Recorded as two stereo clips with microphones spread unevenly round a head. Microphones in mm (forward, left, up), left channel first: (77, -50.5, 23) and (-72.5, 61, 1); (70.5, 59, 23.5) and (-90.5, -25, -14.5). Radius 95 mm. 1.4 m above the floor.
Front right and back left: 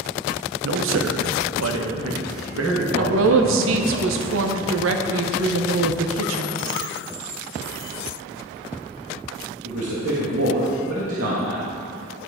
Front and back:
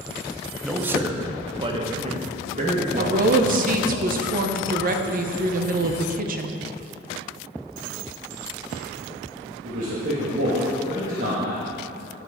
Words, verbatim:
No, sir, but it's very... A row of seats was formed directly through the middle of the kitchen. It was a big wall, but it did not matter.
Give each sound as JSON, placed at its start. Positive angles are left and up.
{"t": 0.6, "sound": "a man speaking", "azimuth_deg": 115, "distance_m": 0.7}
{"t": 3.0, "sound": "a woman speaking", "azimuth_deg": 165, "distance_m": 0.8}
{"t": 9.6, "sound": "a man speaking", "azimuth_deg": 160, "distance_m": 1.6}